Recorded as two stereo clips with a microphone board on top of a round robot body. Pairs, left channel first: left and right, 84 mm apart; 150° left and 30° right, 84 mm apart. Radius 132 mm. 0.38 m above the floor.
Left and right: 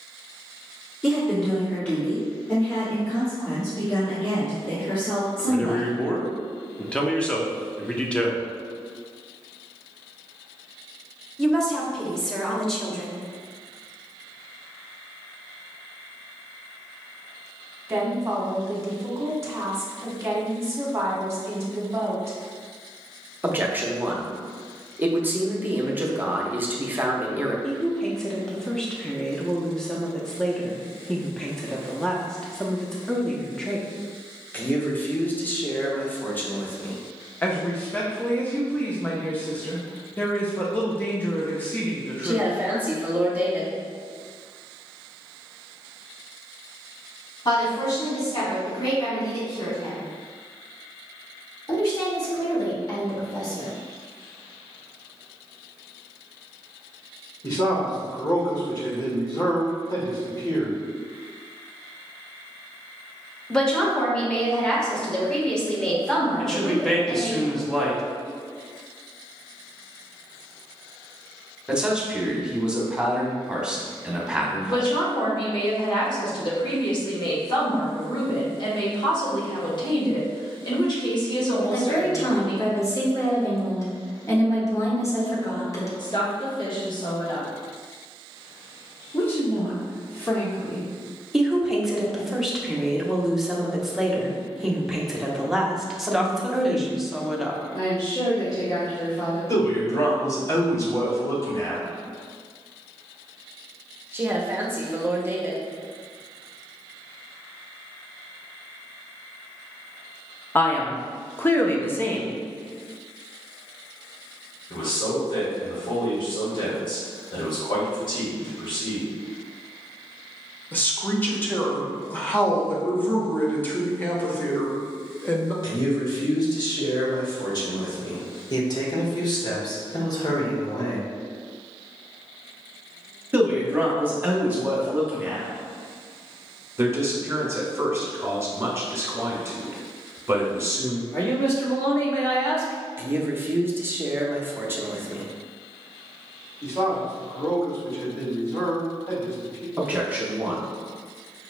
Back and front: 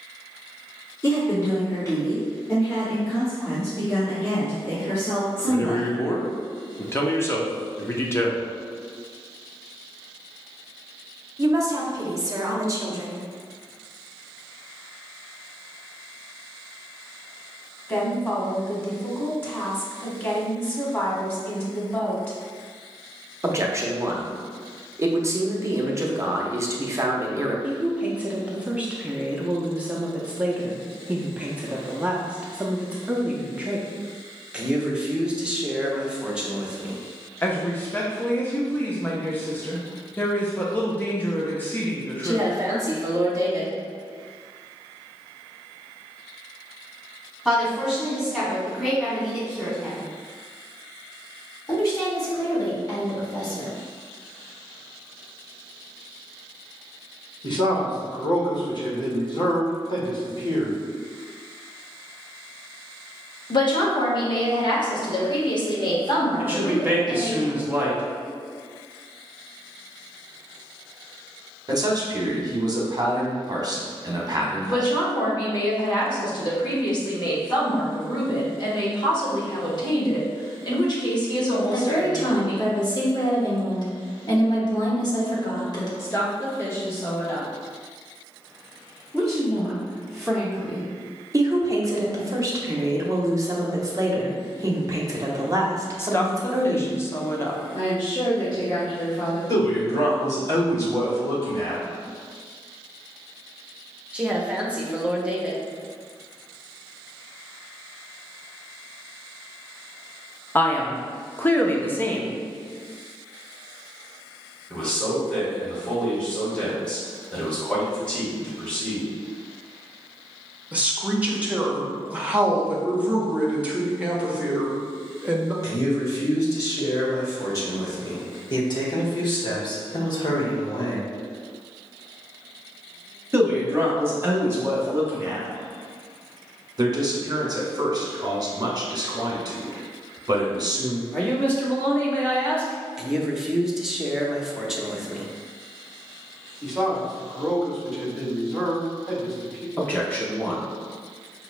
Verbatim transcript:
He had been doing her duty, and had in consequence begun again to think herself somebody. Ready to report? Tell me yourself, every detail. You must have pity, sir, on the children. Then followed the difficult task of getting the survivors into the boat. Objection one. It would seem that the image of God is to be found in Europe. He who paints it at the first period will lose some of its later. He who paints it at the last, some of its earlier traits. And you have refused to share my fortune with me. As respectfully as you please, my dear sister. There is but little danger of exceeding the truth. She had a fancy for Lord David. Father fortunately discovered the great remedy that cured him. Understand this clearly, and the professor. Besides, the Crocus which had been reserved had disappeared. But John Hornby may have had access to the previously made thumb. It should be baked as soon as light. At such period, he was a pattern parson and a pattern. But John Hornby may have had access to the previously made thumb mark of Reuben, and may possibly have obtained it, in which case he is almost certain. At the very time I was safely out of England, and in my blindness I forgot that. Stop the fish and sew it up. Which one, frankly? He who paints it at the first period will lose some of its later. He who paints it at the last, stop the fish and sew it up. I am sure they take after their father. The weird drum was always worth looking at. She had a fancy for Lord David. I am clearly the same. It was so thick and the foliage so dense that it was quite fatiguing to perceive. A screech of terror, a howl that reverberated through the amphitheater, and... And you have refused to share my fortune with me. He had taken a few steps and was hurrying away. The weird drum was always worth looking at. Their disappearance at first caused much disquietude, but it was soon... Are you Mister Maloney, may I ask? And you have refused to share my fortune with me. Besides, the Crocus which had been reserved had disappeared. Objection one.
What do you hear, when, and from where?
1.0 s a woman speaking: 175° right, 1.5 m; by 5.9 s 90° left, 2.5 m
5.4 s a man speaking: 155° left, 0.9 m
11.4 s a woman speaking: 5° left, 1.0 m
17.9 s a woman speaking: 145° right, 1.6 m
23.4 s a man speaking: 40° right, 0.9 m
27.6 s a woman speaking: 20° left, 0.9 m
34.5 s a man speaking: 40° left, 1.1 m
37.4 s a woman speaking: 125° left, 0.9 m
42.2 s a woman speaking: 35° right, 1.6 m
47.5 s a woman speaking: 65° left, 1.8 m
51.7 s a woman speaking: 120° left, 1.8 m
57.4 s a man speaking: 130° left, 1.6 m
63.5 s a woman speaking: 170° left, 1.5 m
66.4 s a man speaking: 10° left, 1.4 m
71.7 s a man speaking: 10° right, 1.2 m
74.7 s a woman speaking: 115° left, 1.7 m
81.6 s a woman speaking: 135° left, 1.7 m
86.0 s a woman speaking: 95° left, 1.6 m
89.1 s a woman speaking: 65° left, 1.3 m
91.3 s a woman speaking: 5° right, 1.1 m
96.0 s a woman speaking: 175° right, 0.8 m
97.7 s a woman speaking: 130° left, 1.9 m
99.5 s a man speaking: 125° left, 2.0 m
104.1 s a woman speaking: 85° right, 1.0 m
110.5 s a man speaking: 115° left, 0.8 m
114.7 s a man speaking: 75° left, 1.8 m
120.7 s a woman speaking: 35° left, 1.2 m
125.6 s a man speaking: 110° left, 2.0 m
128.5 s a man speaking: 125° left, 1.6 m
133.3 s a man speaking: 45° right, 1.5 m
136.8 s a man speaking: 40° right, 1.4 m
141.1 s a man speaking: 100° left, 1.5 m
143.0 s a man speaking: 105° right, 0.9 m
146.6 s a man speaking: 60° left, 1.6 m
149.8 s a man speaking: 150° right, 1.7 m